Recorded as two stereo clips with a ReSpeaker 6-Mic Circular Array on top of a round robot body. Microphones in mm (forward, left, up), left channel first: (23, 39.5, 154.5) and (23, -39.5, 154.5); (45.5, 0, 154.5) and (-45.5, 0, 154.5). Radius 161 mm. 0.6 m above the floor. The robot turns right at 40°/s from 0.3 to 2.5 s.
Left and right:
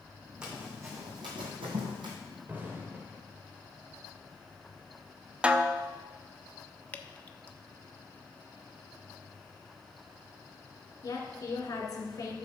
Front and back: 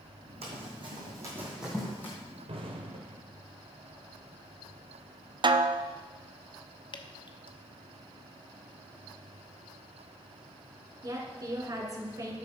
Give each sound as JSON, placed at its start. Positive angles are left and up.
{"t": 0.4, "sound": "running footsteps", "azimuth_deg": -170, "distance_m": 1.9}
{"t": 2.5, "sound": "an explosion", "azimuth_deg": -160, "distance_m": 1.0}
{"t": 5.4, "sound": "a snare drum", "azimuth_deg": -165, "distance_m": 0.7}
{"t": 6.9, "sound": "dripping", "azimuth_deg": 25, "distance_m": 0.9}
{"t": 11.0, "sound": "a woman speaking", "azimuth_deg": 135, "distance_m": 2.5}